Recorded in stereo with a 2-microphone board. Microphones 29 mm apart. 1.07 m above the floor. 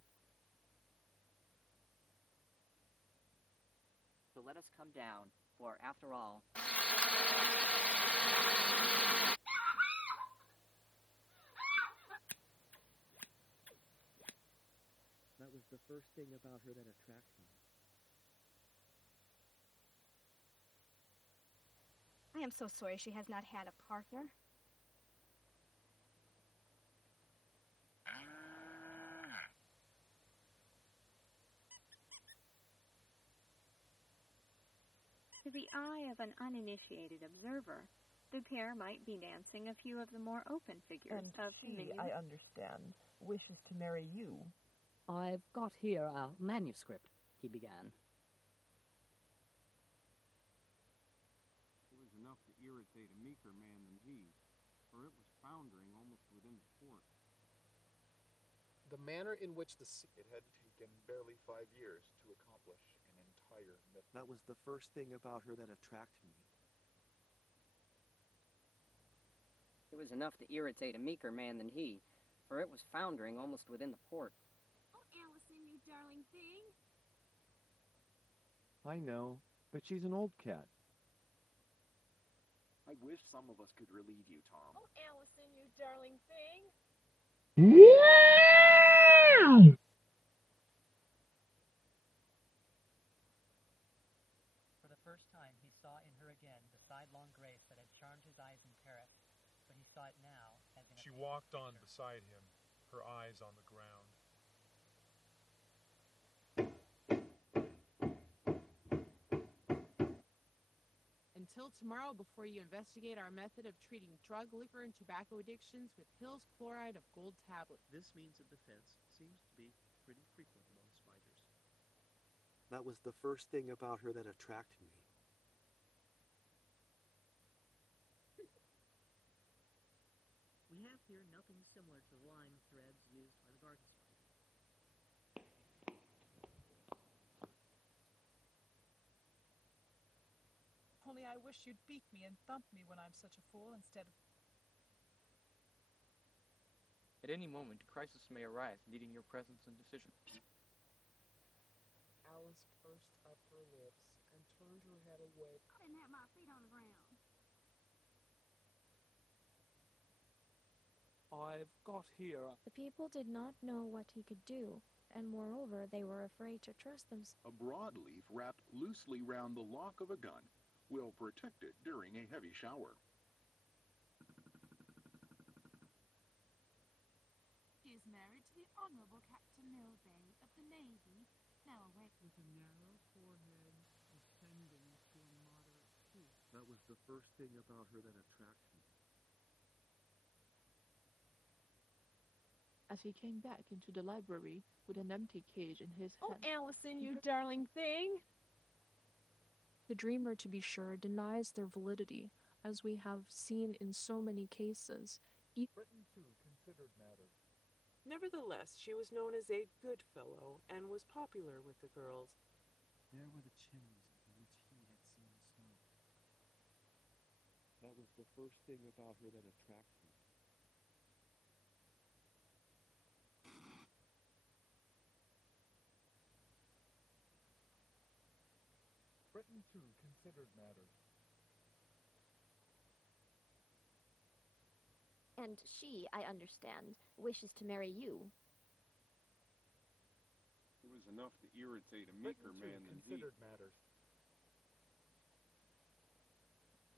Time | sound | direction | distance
4.3 | a man speaking | 70° right (ahead or behind) | ?
6.5 | sawing | 45° left (ahead or behind) | ?
9.5 | a scream | 40° right (ahead or behind) | ?
12.3 | scissors | 50° left (ahead or behind) | ?
15.4 | a man speaking | 35° right (ahead or behind) | ?
22.3 | a woman speaking | 25° left (ahead or behind) | ?
28.1 | a blender | 70° left (ahead or behind) | ?
31.7 | a squeak | 70° right (ahead or behind) | ?
35.5 | a woman speaking | 60° left (ahead or behind) | ?
41.1 | a woman speaking | 65° left (ahead or behind) | ?
45.1 | a man speaking | 10° right (ahead or behind) | ?
51.9 | a man speaking | 50° left (ahead or behind) | ?
58.9 | a man speaking | 20° right (ahead or behind) | ?
60.2 | a man speaking | 40° left (ahead or behind) | ?
64.1 | a man speaking | centre (ahead or behind) | ?
69.9 | a man speaking | 70° left (ahead or behind) | ?
74.9 | a woman speaking | 80° right | ?
78.8 | a man speaking | 50° right (ahead or behind) | ?
82.9 | a man speaking | 65° left (ahead or behind) | ?
84.7 | a woman speaking | 65° left (ahead or behind) | ?
87.6 | a scream | 65° right (ahead or behind) | ?
94.8 | a man speaking | 55° left (ahead or behind) | ?
101.0 | a man speaking | 5° left (ahead or behind) | ?
106.6 | hammering | 25° left (ahead or behind) | ?
111.3 | a woman speaking | 10° right (ahead or behind) | ?
117.9 | a man speaking | 20° right (ahead or behind) | ?
122.7 | a man speaking | 10° right (ahead or behind) | ?
128.4 | a giggle | 60° left (ahead or behind) | ?
130.7 | a man speaking | 85° left | ?
135.4 | footsteps | 25° right (ahead or behind) | ?
141.0 | a woman speaking | 20° right (ahead or behind) | ?
147.2 | a man speaking | 25° left (ahead or behind) | ?
150.3 | a guitar | 50° left (ahead or behind) | ?
152.2 | a woman speaking | 10° left (ahead or behind) | ?
155.7 | a woman speaking | 70° left (ahead or behind) | ?
161.3 | a man speaking | 15° right (ahead or behind) | ?
162.7 | a woman speaking | 5° right (ahead or behind) | ?
167.4 | a man speaking | 40° left (ahead or behind) | ?
174.2 | a gunshot | 80° right | ?
177.8 | a woman speaking | 10° right (ahead or behind) | ?
182.2 | a woman speaking | 65° right (ahead or behind) | ?
186.5 | a man speaking | 80° right | ?
192.9 | a woman speaking | 50° right (ahead or behind) | ?
196.2 | a woman speaking | 60° left (ahead or behind) | ?
199.9 | a woman speaking | centre (ahead or behind) | ?
205.8 | a man speaking | 30° right (ahead or behind) | ?
208.1 | a woman speaking | 5° right (ahead or behind) | ?
213.1 | a man speaking | 20° left (ahead or behind) | ?
217.8 | a man speaking | 65° left (ahead or behind) | ?
223.4 | an explosion | 15° right (ahead or behind) | ?
229.3 | a man speaking | 85° left | ?
235.4 | a woman speaking | 50° left (ahead or behind) | ?
240.8 | a man speaking | 55° right (ahead or behind) | ?
242.2 | a man speaking | 80° right | ?